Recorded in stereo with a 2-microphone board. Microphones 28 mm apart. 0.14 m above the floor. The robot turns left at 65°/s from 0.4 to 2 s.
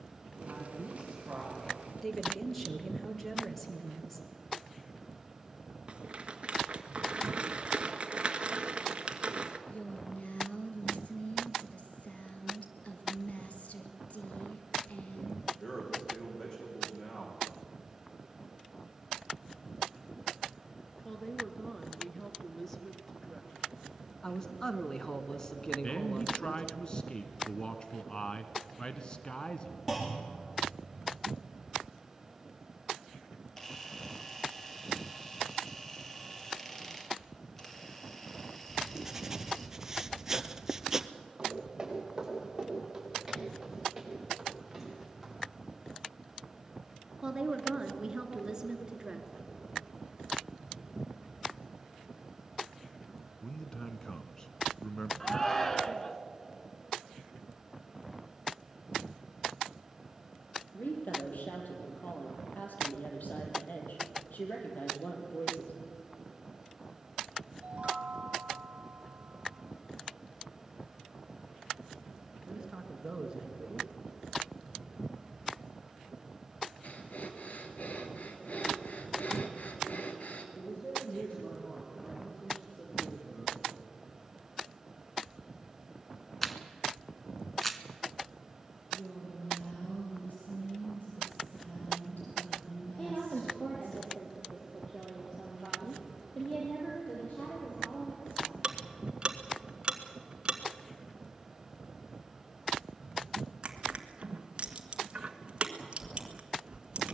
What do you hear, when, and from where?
0.4 s a woman speaking: 105° right, 4 m; by 1.7 s 170° left, 4 m
2.0 s a woman speaking: 5° left (ahead or behind), 2.5 m
5.9 s a rattle: 35° right (ahead or behind), 1.4 m
9.7 s a woman speaking: 50° left (ahead or behind), 2.5 m
15.6 s a man speaking: 30° left (ahead or behind), 7 m
21.1 s a woman speaking: 10° left (ahead or behind), 1.7 m
24.2 s a man speaking: 20° left (ahead or behind), 1.2 m
25.8 s a man speaking: 30° left (ahead or behind), 1.2 m
29.9 s a clunk: 10° left (ahead or behind), 4.5 m
33.6 s a camera shutter: 10° left (ahead or behind), 2 m
38.7 s writing: 15° right (ahead or behind), 0.8 m
41.4 s footsteps: 25° right (ahead or behind), 6.5 m; by 45.3 s 5° left (ahead or behind), 8.5 m
47.2 s a woman speaking: 25° right (ahead or behind), 2 m
53.4 s a man speaking: 25° left (ahead or behind), 1.1 m
55.2 s a shout: 15° left (ahead or behind), 1.4 m
60.7 s a woman speaking: 70° left (ahead or behind), 4.5 m
67.6 s a chime: 45° right (ahead or behind), 1.3 m
72.5 s a man speaking: 25° right (ahead or behind), 2 m
76.8 s breathing: 55° left (ahead or behind), 2 m
80.5 s a man speaking: 40° left (ahead or behind), 4.5 m
86.4 s a camera shutter: 5° left (ahead or behind), 1.1 m
88.9 s a woman speaking: 75° left (ahead or behind), 5.5 m
93.0 s a woman speaking: 15° left (ahead or behind), 3.5 m
97.1 s a woman speaking: 70° left (ahead or behind), 4.5 m
98.6 s ticking: 30° right (ahead or behind), 1.4 m
103.6 s crushing: 40° right (ahead or behind), 1.5 m